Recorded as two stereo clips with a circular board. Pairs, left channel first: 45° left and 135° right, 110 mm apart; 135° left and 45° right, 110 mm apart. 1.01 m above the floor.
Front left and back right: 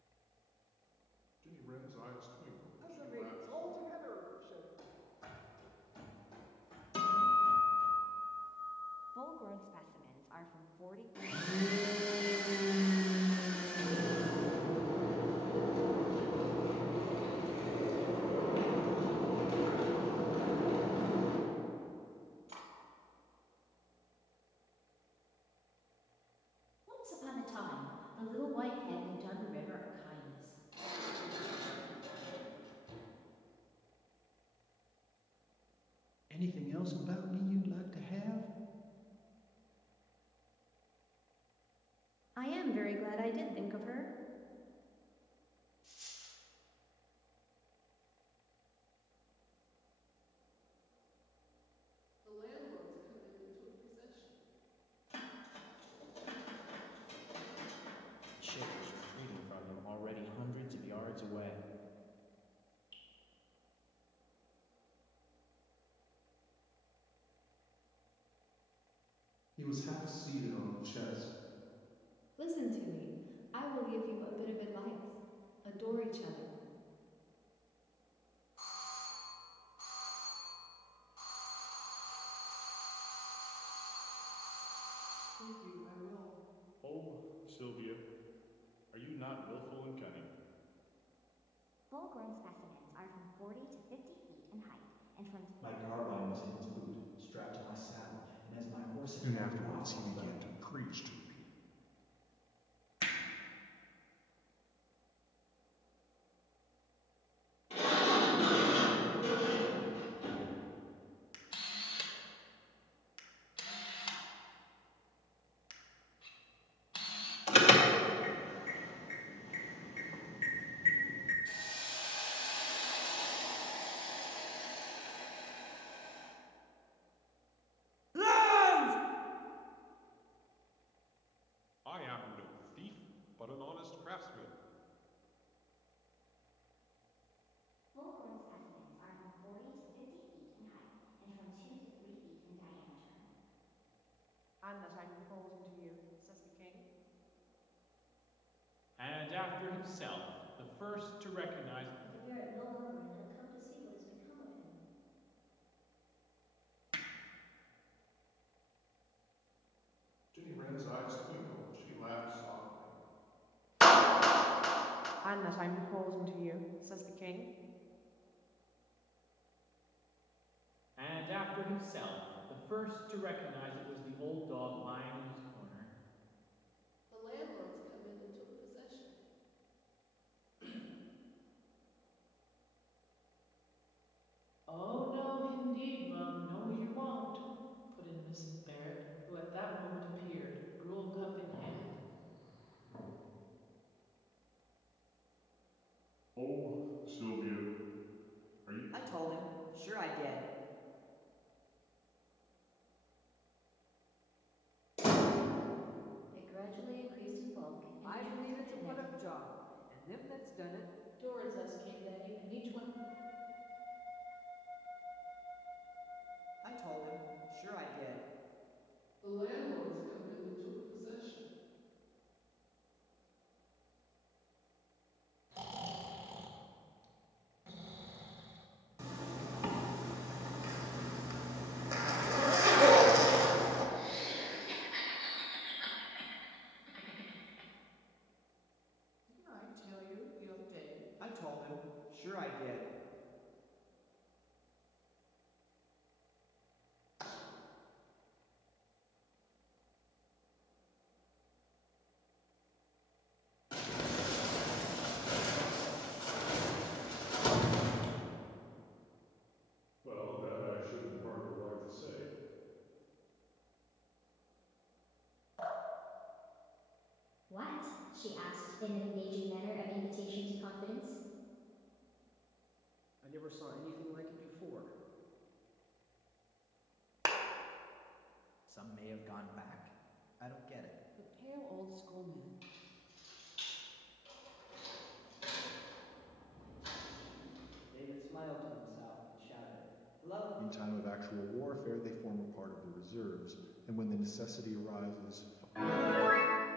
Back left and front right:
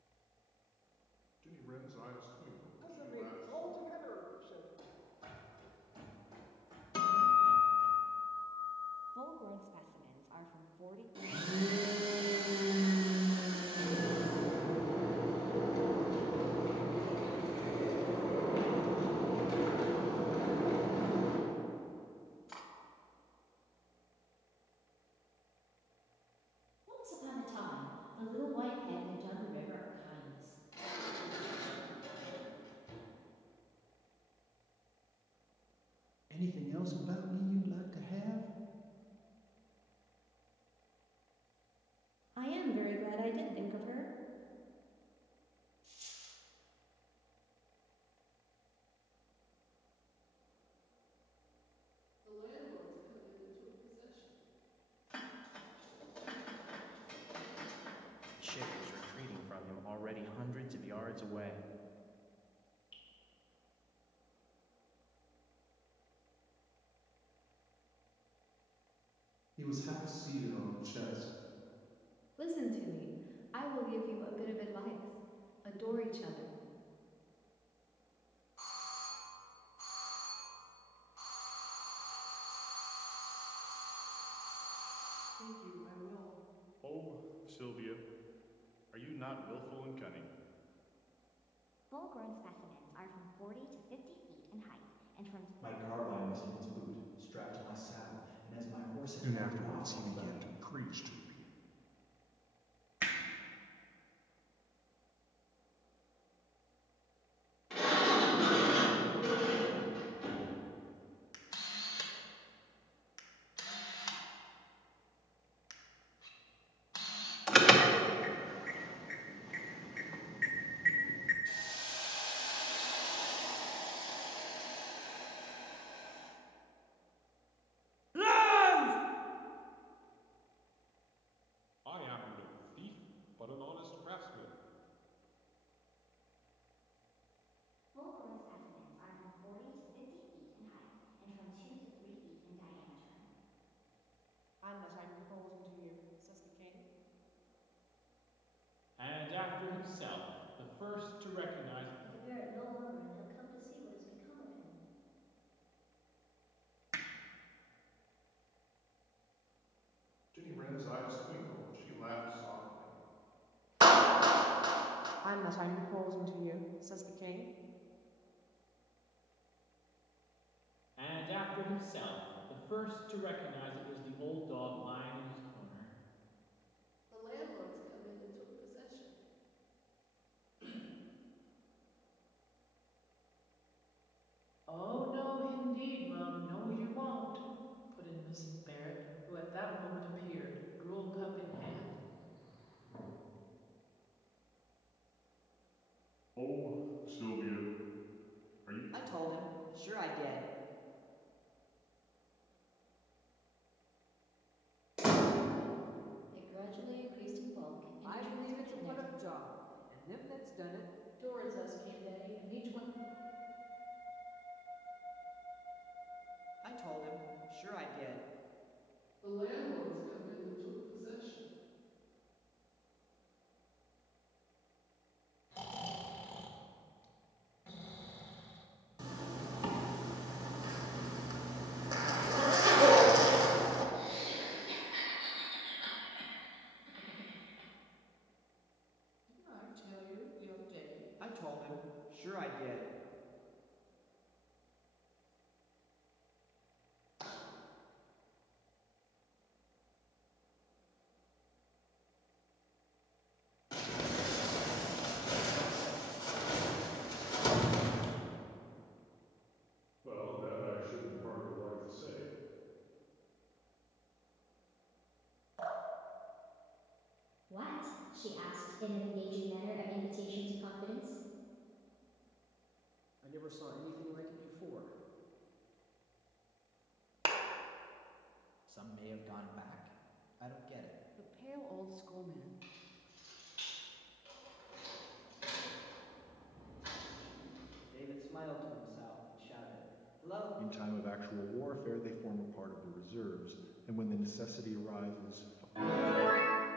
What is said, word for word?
Jenny Wren's eyes twinkled as she laughed all softly. Together, he said. Full-grown specimens are from forty Once upon a time, a little white hen lived on the river of kindness. Anything else about me you'd like to have? I am very glad I did think of her. The landlords are coming in and took possession. The ship was retreating from him already hundreds of yards away. He was half seated on a chest. Listen to me. I will give you a bit of advice. Adore each other. Thank you, I will. Oh, Sylvia, are you not willful and cunning? Full-grown specimens are from forty to fifty feet in height, and from... My carbine was in its boot, strapped to my saddle, and as my horse had... Soon afterwards, he began to preach to me. I am no thief, but an honest craftsman. Full-grown specimens are from forty to fifty feet in height, and from two to three feet in diameter. I'm not angry, beholden to you, says the king. And after himself, the first to recognize... But the parrot no longer, and I've come to see what has become of him. Jenny Wren's eyes twinkled as she laughed softly. I'm not angry, beholden to you, says the king. And after himself, the first to recognize it was the old dog lying in his corner. The landlords come in and took possession. Oh, no, indeed, Mum, no, you won't, put in Missus Barrett, who at that moment appeared, gruel cup in hand. Oh, Sylvia, are you... I told him. Sure I did. They gradually increased in bulk, and I believe it's a put-up job, and them that's done it... Towards us came they, and each one... I told him. Sure I did. The landlords come in and took possession. Didn't I tell you the other day? I told him. Sure I did. Well, that I shouldn't hardly like to say. What? She asked in an engaging manner of invitation to confidence. I never saw anything like it before. Some may have gone back. I don't get it. The pale old schoolman. David smiled to himself and shouted, "Hello." In time of actual warfare, they form a part of the reserves, and when the necessity arises...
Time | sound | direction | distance
1.4 | a man speaking | 155° right | 0.8 m
2.8 | a woman speaking | 170° left | 0.9 m
4.8 | running footsteps | 15° right | 2.5 m
7.0 | a guitar | 85° left | 1.0 m
9.2 | a woman speaking | 35° right | 0.5 m
11.2 | a blender | 30° right | 0.7 m
13.8 | boiling | 80° left | 2.5 m
22.5 | cutlery clinking | 135° right | 0.9 m
26.9 | a woman speaking | 35° right | 1.4 m
30.7 | a sliding door | 170° right | 1.3 m
36.3 | a man speaking | 30° right | 0.8 m
42.4 | a woman speaking | 40° right | 0.7 m
45.8 | a dropped coin | 45° right | 1.3 m
52.2 | a woman speaking | 45° right | 2.5 m
55.1 | dishes clattering | 55° left | 0.9 m
58.4 | a man speaking | 35° left | 0.6 m
62.9 | dripping | 95° left | 1.2 m
69.6 | a man speaking | 5° left | 1.3 m
72.4 | a woman speaking | 60° left | 1.2 m
78.6 | a doorbell | 75° left | 2.5 m
85.4 | a woman speaking | 70° left | 1.0 m
86.8 | a man speaking | 50° left | 0.8 m
91.9 | a woman speaking | 160° right | 0.6 m
95.6 | a man speaking | 80° left | 3 m
99.2 | a man speaking | straight ahead | 0.6 m
103.0 | hammering | 25° left | 1.1 m
107.7 | a sliding door | 50° left | 2 m
111.3 | a camera shutter | 80° left | 0.8 m
117.5 | an alarm | 45° left | 0.8 m
121.5 | a hiss | 85° left | 0.9 m
128.2 | a shout | 105° right | 0.5 m
131.8 | a man speaking | 45° right | 0.7 m
137.9 | a woman speaking | 50° left | 3 m
144.6 | a woman speaking | 60° right | 0.9 m
149.0 | a man speaking | 50° right | 1.0 m
152.0 | a woman speaking | 55° left | 2.5 m
156.9 | hammering | 105° right | 0.6 m
160.3 | a man speaking | 65° left | 2.5 m
163.8 | a clap | 40° right | 0.6 m
165.2 | a woman speaking | 65° right | 0.6 m
171.0 | a man speaking | 160° left | 0.9 m
177.1 | a woman speaking | 20° left | 1.9 m
180.6 | throat clearing | 5° right | 2 m
184.7 | a woman speaking | 75° left | 1.7 m
191.5 | a crack | 85° left | 2.0 m
196.4 | a man speaking | 165° right | 1.4 m
198.9 | a man speaking | 75° right | 1.0 m
205.0 | a door slam | 35° left | 2 m
206.3 | a woman speaking | 25° right | 1.6 m
208.0 | a woman speaking | 10° right | 0.7 m
211.2 | a woman speaking | 15° left | 2.5 m
212.9 | a flute | 45° right | 1.8 m
216.6 | a man speaking | 125° right | 0.8 m
219.2 | a woman speaking | 65° left | 2.5 m
225.5 | snoring | 175° right | 0.7 m
229.0 | a zipper | 80° right | 1.0 m
233.9 | laughter | 35° right | 1.1 m
239.3 | a man speaking | 70° right | 1.5 m
241.2 | a man speaking | 15° left | 0.8 m
247.2 | writing | 15° right | 2 m
253.7 | crumpling | 90° left | 1.2 m
260.0 | a man speaking | 25° left | 1.8 m
265.6 | dripping | 5° left | 1.8 m
267.5 | a woman speaking | 15° right | 1.0 m
273.2 | a man speaking | 75° right | 0.7 m
277.2 | a clap | 80° right | 0.7 m
278.7 | a man speaking | 20° right | 0.6 m
281.2 | a woman speaking | 125° right | 0.5 m
282.6 | keys jangling | 25° left | 2.5 m
287.9 | a man speaking | 50° left | 2.5 m
290.6 | a man speaking | 80° left | 0.5 m
295.8 | a piano | 35° right | 1.8 m